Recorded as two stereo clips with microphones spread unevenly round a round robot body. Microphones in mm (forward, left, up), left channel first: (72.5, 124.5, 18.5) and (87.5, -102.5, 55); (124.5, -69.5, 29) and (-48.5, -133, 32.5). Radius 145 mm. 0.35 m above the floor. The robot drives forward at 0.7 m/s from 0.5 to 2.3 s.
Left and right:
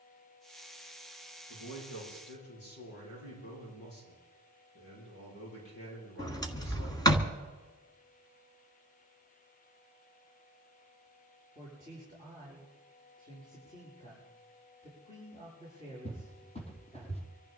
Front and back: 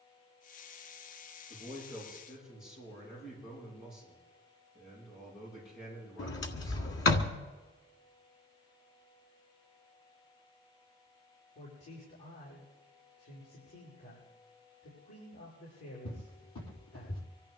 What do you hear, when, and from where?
1.5 s a man speaking: 75° left, 10 m
6.2 s a sliding door: 20° left, 1.9 m
11.6 s a man speaking: 30° left, 8.5 m
16.1 s a cupboard door: 30° left, 3.5 m